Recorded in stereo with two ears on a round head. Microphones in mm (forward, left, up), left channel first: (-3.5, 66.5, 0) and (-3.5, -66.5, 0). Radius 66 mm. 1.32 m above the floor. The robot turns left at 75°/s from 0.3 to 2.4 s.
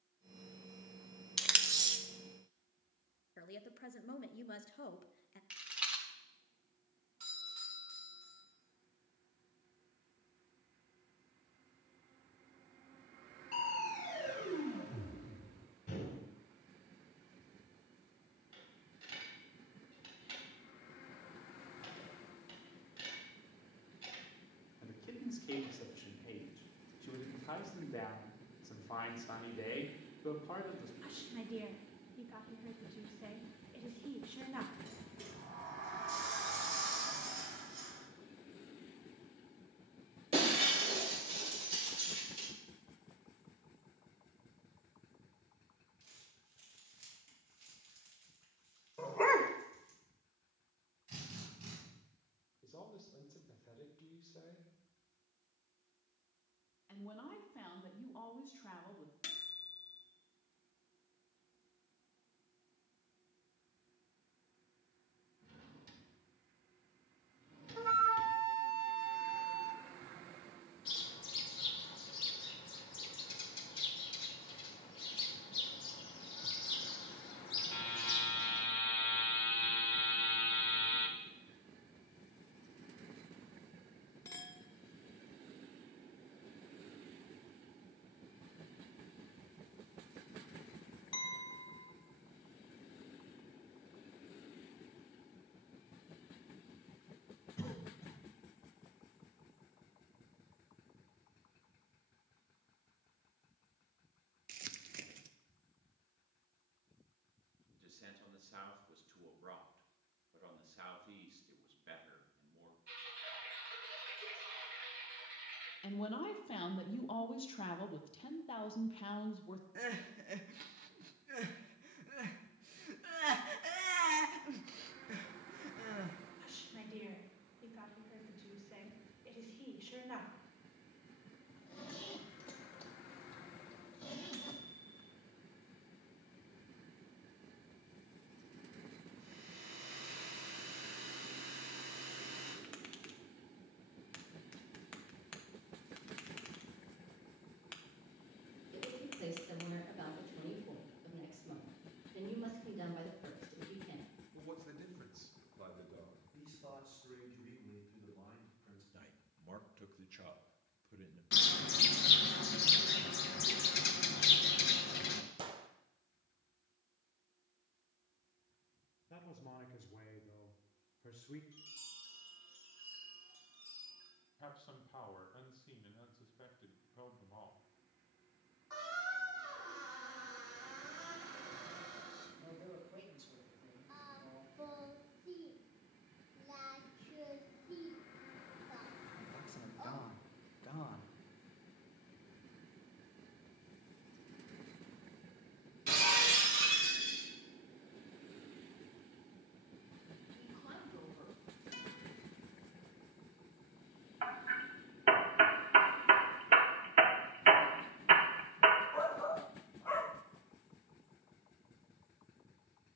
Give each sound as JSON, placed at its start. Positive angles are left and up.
{"t": 1.4, "sound": "tape being pulled", "side_deg": 5, "distance_m": 0.6}
{"t": 3.4, "sound": "a woman speaking", "side_deg": 60, "distance_m": 0.7}
{"t": 5.5, "sound": "a rattle", "side_deg": -10, "distance_m": 1.2}
{"t": 7.2, "sound": "a doorbell", "side_deg": -45, "distance_m": 3.5}
{"t": 13.5, "sound": "crushing", "side_deg": 55, "distance_m": 2.0}
{"t": 18.5, "sound": "a dropped coin", "side_deg": -40, "distance_m": 3.5}
{"t": 24.8, "sound": "a man speaking", "side_deg": 25, "distance_m": 1.5}
{"t": 31.0, "sound": "a woman speaking", "side_deg": -10, "distance_m": 1.1}
{"t": 34.8, "sound": "a sliding door", "side_deg": -60, "distance_m": 2.5}
{"t": 40.3, "sound": "breaking glass", "side_deg": -45, "distance_m": 3.5}
{"t": 46.0, "sound": "crumpling", "side_deg": -70, "distance_m": 3.5}
{"t": 49.0, "sound": "a dog barking", "side_deg": 15, "distance_m": 1.3}
{"t": 51.1, "sound": "a drill", "side_deg": -50, "distance_m": 5.0}
{"t": 52.6, "sound": "a man speaking", "side_deg": 20, "distance_m": 1.7}
{"t": 56.9, "sound": "a woman speaking", "side_deg": 15, "distance_m": 1.5}
{"t": 59.2, "sound": "a microwave", "side_deg": 50, "distance_m": 0.5}
{"t": 65.4, "sound": "a drawer", "side_deg": -60, "distance_m": 1.9}
{"t": 67.8, "sound": "a flute", "side_deg": -20, "distance_m": 1.0}
{"t": 70.8, "sound": "a bird", "side_deg": 35, "distance_m": 1.1}
{"t": 77.7, "sound": "a buzzer", "side_deg": 15, "distance_m": 2.0}
{"t": 84.2, "sound": "a clink", "side_deg": 20, "distance_m": 1.0}
{"t": 91.1, "sound": "a clink", "side_deg": 30, "distance_m": 0.7}
{"t": 97.6, "sound": "a cough", "side_deg": 20, "distance_m": 1.2}
{"t": 104.5, "sound": "crumpling", "side_deg": -60, "distance_m": 0.6}
{"t": 107.8, "sound": "a man speaking", "side_deg": -80, "distance_m": 1.6}
{"t": 112.9, "sound": "typing on a keyboard", "side_deg": -70, "distance_m": 5.5}
{"t": 115.8, "sound": "a woman speaking", "side_deg": 40, "distance_m": 1.0}
{"t": 119.8, "sound": "crying", "side_deg": -60, "distance_m": 0.6}
{"t": 126.4, "sound": "a woman speaking", "side_deg": -25, "distance_m": 4.0}
{"t": 131.5, "sound": "a zipper", "side_deg": 15, "distance_m": 1.5}
{"t": 134.3, "sound": "a microwave", "side_deg": -20, "distance_m": 0.7}
{"t": 139.2, "sound": "a hair dryer", "side_deg": -55, "distance_m": 4.0}
{"t": 142.6, "sound": "tapping", "side_deg": 10, "distance_m": 0.9}
{"t": 148.7, "sound": "a woman speaking", "side_deg": -55, "distance_m": 4.5}
{"t": 154.3, "sound": "a man speaking", "side_deg": -75, "distance_m": 1.7}
{"t": 156.3, "sound": "a man speaking", "side_deg": -70, "distance_m": 6.0}
{"t": 158.9, "sound": "a man speaking", "side_deg": -55, "distance_m": 0.9}
{"t": 161.3, "sound": "a bird", "side_deg": 80, "distance_m": 0.9}
{"t": 165.4, "sound": "a gunshot", "side_deg": -35, "distance_m": 0.6}
{"t": 169.1, "sound": "a man speaking", "side_deg": 50, "distance_m": 1.1}
{"t": 171.5, "sound": "a chime", "side_deg": -15, "distance_m": 2.5}
{"t": 174.4, "sound": "a man speaking", "side_deg": 30, "distance_m": 1.2}
{"t": 178.7, "sound": "a squeak", "side_deg": -25, "distance_m": 4.0}
{"t": 182.4, "sound": "a man speaking", "side_deg": -40, "distance_m": 3.0}
{"t": 183.9, "sound": "singing", "side_deg": -20, "distance_m": 1.5}
{"t": 189.2, "sound": "a man speaking", "side_deg": 35, "distance_m": 1.0}
{"t": 195.9, "sound": "breaking glass", "side_deg": -65, "distance_m": 5.0}
{"t": 200.3, "sound": "a woman speaking", "side_deg": -90, "distance_m": 3.5}
{"t": 201.7, "sound": "a guitar", "side_deg": 55, "distance_m": 1.1}
{"t": 204.2, "sound": "hammering", "side_deg": -45, "distance_m": 1.1}
{"t": 208.9, "sound": "a shout", "side_deg": 15, "distance_m": 0.6}